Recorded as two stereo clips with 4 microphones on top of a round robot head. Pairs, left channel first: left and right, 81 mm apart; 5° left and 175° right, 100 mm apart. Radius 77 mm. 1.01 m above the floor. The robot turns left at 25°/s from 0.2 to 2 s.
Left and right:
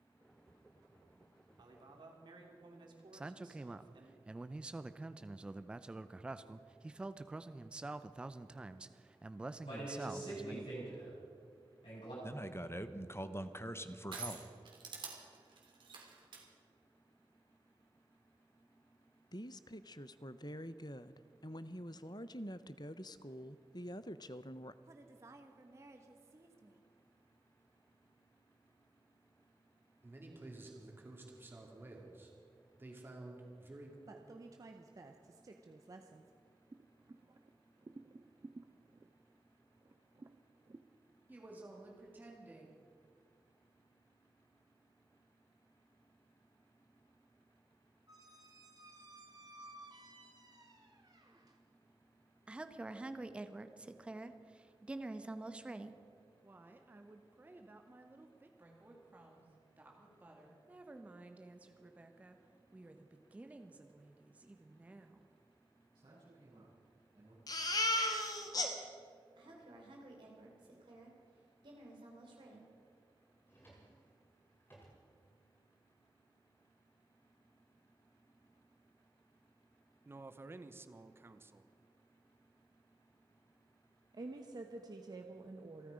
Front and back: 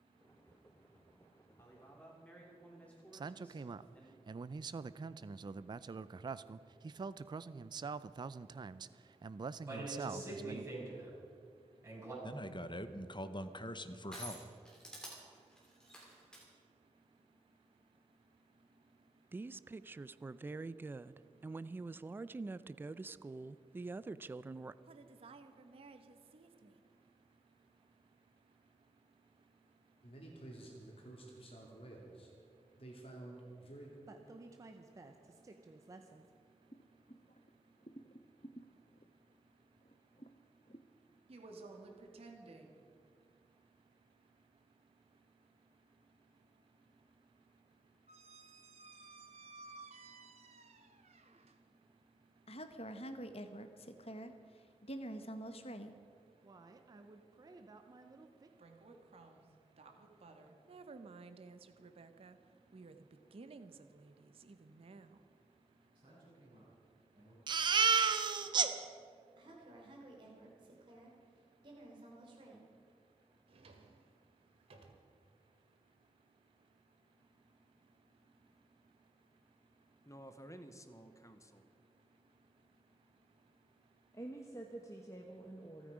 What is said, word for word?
Sancho came up, and when he saw the countenance of the bachelor Carrasco, he fell to crossing himself a thousand times, and blessing but himself as many... Then I got out and called on Carson for help. These pictures were very good, and when he was large enough to go to school, the other children were... What a desire for marriage has seized me. In many places on the coast of South Wales, they found very... But though he tried his best to stick to his lessons, he was only pretending. I hope you are hungry, Edward, said Clara. Dinner is almost ready. Why, I would pray about my little fish. Sprinkle with crumbs, dot with butter. Never mind, answered Rebecca. We are the beginnings of ladies, even now. Sancho came up and I hope you are hungry, Edward, said Clara. Dinner is almost ready. Nor for any small council. Amy set the tea table in order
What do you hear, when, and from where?
1.6 s a man speaking: 65° right, 3 m; by 4.1 s 75° right, 3 m
3.1 s a man speaking: 165° right, 0.5 m
9.7 s a man speaking: 120° left, 6.5 m
12.2 s a man speaking: 35° left, 0.9 m
14.1 s crushing: 80° right, 3 m
19.3 s a woman speaking: 115° left, 0.5 m
24.8 s a woman speaking: 150° right, 1.1 m
30.0 s a man speaking: 30° right, 2.5 m
34.1 s a woman speaking: 125° right, 0.8 m
36.7 s boiling: 35° right, 0.6 m
41.3 s a woman speaking: 160° right, 2.5 m
48.1 s a squeak: 150° right, 0.8 m
52.5 s a woman speaking: 15° right, 1.1 m
56.4 s a woman speaking: 145° right, 0.9 m
58.6 s a woman speaking: 160° right, 2 m
60.7 s a woman speaking: 165° right, 1.0 m
66.0 s a man speaking: 130° right, 7.5 m
67.5 s a baby crying: 145° left, 1.0 m
69.4 s a woman speaking: 125° right, 3 m
73.5 s a drawer: 165° left, 1.8 m
80.0 s a man speaking: 40° right, 1.0 m
84.1 s a woman speaking: 60° right, 1.0 m